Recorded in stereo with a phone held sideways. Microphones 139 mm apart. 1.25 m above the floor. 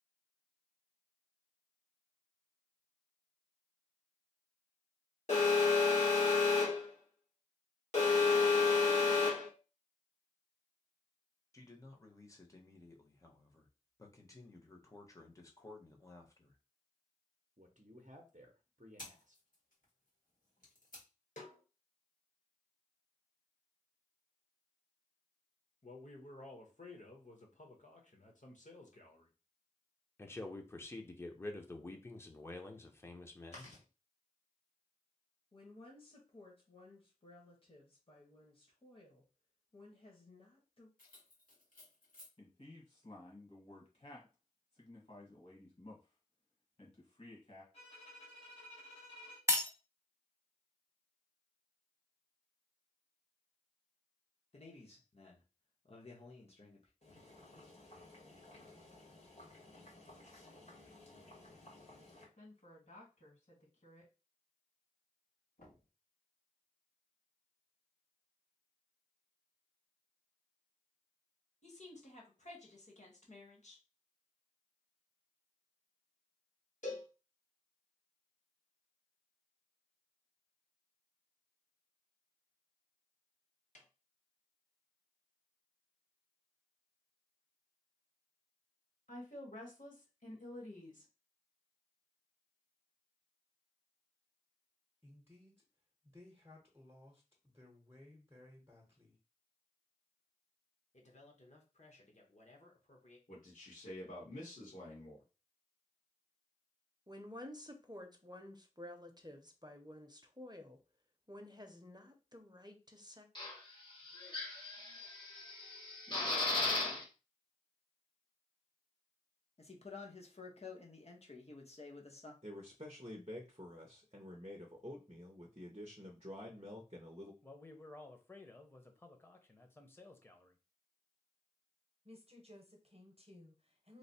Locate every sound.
5.3 s an alarm: 55° left (ahead or behind), 2 m
11.5 s a man speaking: 25° left (ahead or behind), 0.8 m
17.6 s a man speaking: 65° right (ahead or behind), 0.6 m
19.0 s scissors: 75° left (ahead or behind), 1.7 m
21.4 s a snare drum: 75° left (ahead or behind), 1.4 m
25.8 s a man speaking: 65° left (ahead or behind), 1.1 m
30.2 s a man speaking: 15° left (ahead or behind), 0.6 m
33.5 s chewing: 65° left (ahead or behind), 2.5 m
35.5 s a woman speaking: 45° left (ahead or behind), 1.1 m
41.0 s keys jangling: 85° left, 1.3 m
42.4 s a man speaking: 55° left (ahead or behind), 1.5 m
47.7 s a violin: 50° left (ahead or behind), 1.5 m
49.5 s breaking glass: 20° right (ahead or behind), 0.7 m
54.5 s a man speaking: 50° left (ahead or behind), 0.9 m
57.0 s boiling: 55° left (ahead or behind), 1.3 m
62.4 s a woman speaking: 60° left (ahead or behind), 2 m
65.6 s knocking: 75° left (ahead or behind), 1.9 m
71.6 s a woman speaking: 55° left (ahead or behind), 1.3 m
76.8 s a cowbell: 65° left (ahead or behind), 1.7 m
83.8 s a snare drum: 60° left (ahead or behind), 0.7 m
89.1 s a woman speaking: 80° left, 1.6 m
95.0 s a man speaking: 15° right (ahead or behind), 0.9 m
100.9 s a man speaking: 55° left (ahead or behind), 1.1 m
103.3 s a man speaking: 75° left (ahead or behind), 1.5 m
107.1 s a woman speaking: 30° right (ahead or behind), 0.6 m
113.3 s a drill: 35° left (ahead or behind), 1.0 m
119.6 s a man speaking: 50° left (ahead or behind), 0.9 m
122.4 s a man speaking: 45° right (ahead or behind), 0.6 m
127.4 s a man speaking: 15° left (ahead or behind), 0.7 m
132.1 s a woman speaking: 50° right (ahead or behind), 0.9 m